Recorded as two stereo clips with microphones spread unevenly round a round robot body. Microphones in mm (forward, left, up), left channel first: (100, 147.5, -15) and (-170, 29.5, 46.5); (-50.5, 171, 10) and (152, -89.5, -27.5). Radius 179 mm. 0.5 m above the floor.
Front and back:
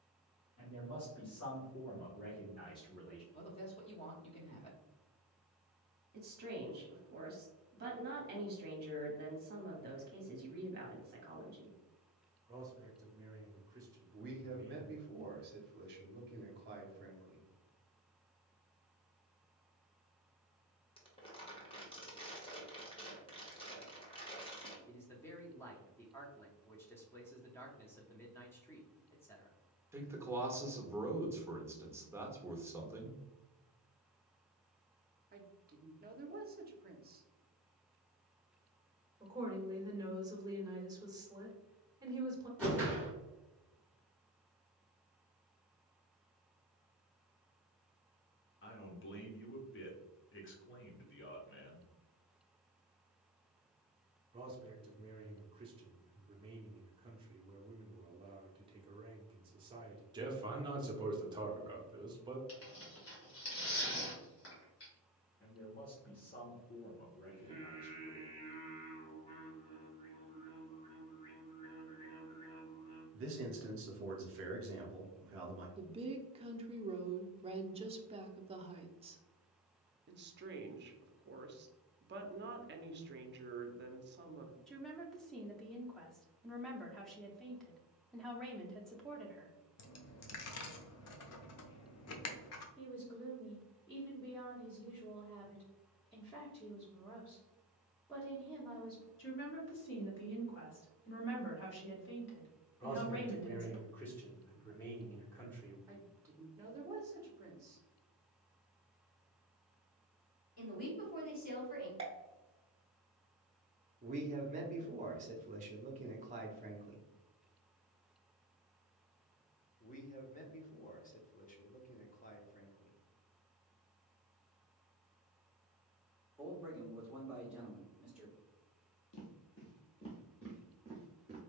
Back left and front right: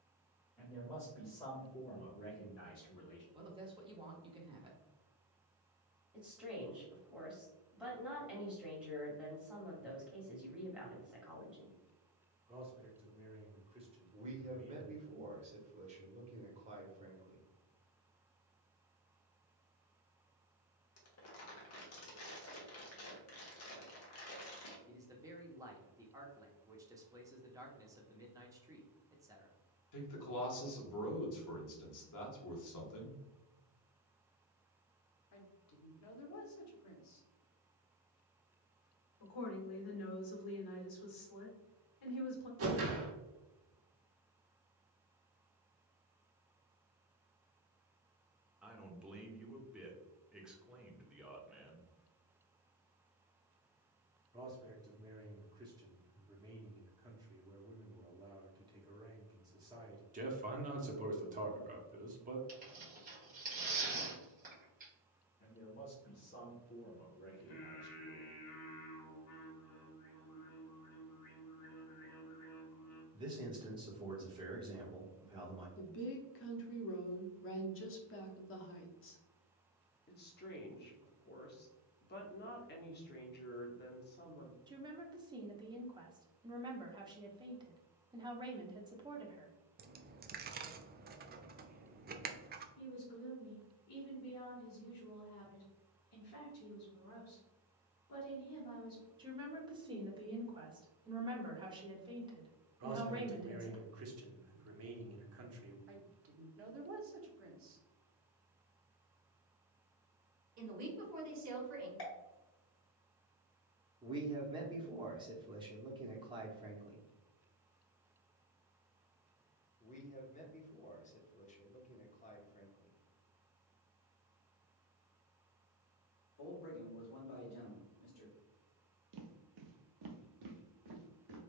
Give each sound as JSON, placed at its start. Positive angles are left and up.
{"t": 0.6, "sound": "a man speaking", "azimuth_deg": 40, "distance_m": 1.9}
{"t": 3.3, "sound": "a woman speaking", "azimuth_deg": 0, "distance_m": 1.1}
{"t": 6.1, "sound": "a woman speaking", "azimuth_deg": -120, "distance_m": 1.2}
{"t": 12.5, "sound": "a man speaking", "azimuth_deg": -65, "distance_m": 1.1}
{"t": 14.1, "sound": "a man speaking", "azimuth_deg": -100, "distance_m": 0.9}
{"t": 21.0, "sound": "crumpling", "azimuth_deg": 85, "distance_m": 1.3}
{"t": 24.9, "sound": "a man speaking", "azimuth_deg": -5, "distance_m": 0.7}
{"t": 29.9, "sound": "a man speaking", "azimuth_deg": 115, "distance_m": 1.2}
{"t": 35.3, "sound": "a woman speaking", "azimuth_deg": 140, "distance_m": 0.9}
{"t": 39.2, "sound": "a woman speaking", "azimuth_deg": 120, "distance_m": 1.5}
{"t": 42.6, "sound": "a whoosh", "azimuth_deg": -50, "distance_m": 1.6}
{"t": 48.6, "sound": "a man speaking", "azimuth_deg": 30, "distance_m": 0.9}
{"t": 54.3, "sound": "a man speaking", "azimuth_deg": -80, "distance_m": 0.7}
{"t": 60.1, "sound": "a man speaking", "azimuth_deg": -70, "distance_m": 0.7}
{"t": 62.5, "sound": "tearing paper", "azimuth_deg": 5, "distance_m": 1.6}
{"t": 65.4, "sound": "a man speaking", "azimuth_deg": 70, "distance_m": 1.2}
{"t": 67.3, "sound": "singing", "azimuth_deg": 90, "distance_m": 1.5}
{"t": 73.1, "sound": "a man speaking", "azimuth_deg": -115, "distance_m": 1.2}
{"t": 75.8, "sound": "a woman speaking", "azimuth_deg": 125, "distance_m": 0.7}
{"t": 80.1, "sound": "a woman speaking", "azimuth_deg": 165, "distance_m": 0.7}
{"t": 84.7, "sound": "a woman speaking", "azimuth_deg": -25, "distance_m": 0.7}
{"t": 89.8, "sound": "a dropped coin", "azimuth_deg": 5, "distance_m": 0.5}
{"t": 92.8, "sound": "a woman speaking", "azimuth_deg": 90, "distance_m": 1.5}
{"t": 99.2, "sound": "a woman speaking", "azimuth_deg": 15, "distance_m": 1.4}
{"t": 102.8, "sound": "a man speaking", "azimuth_deg": -45, "distance_m": 0.9}
{"t": 105.9, "sound": "a woman speaking", "azimuth_deg": -65, "distance_m": 0.9}
{"t": 110.6, "sound": "a woman speaking", "azimuth_deg": -30, "distance_m": 1.9}
{"t": 112.0, "sound": "a pop", "azimuth_deg": 125, "distance_m": 1.6}
{"t": 114.0, "sound": "a man speaking", "azimuth_deg": -90, "distance_m": 0.7}
{"t": 119.8, "sound": "a man speaking", "azimuth_deg": 60, "distance_m": 1.0}
{"t": 126.4, "sound": "a man speaking", "azimuth_deg": 105, "distance_m": 1.3}
{"t": 129.1, "sound": "footsteps", "azimuth_deg": -25, "distance_m": 0.9}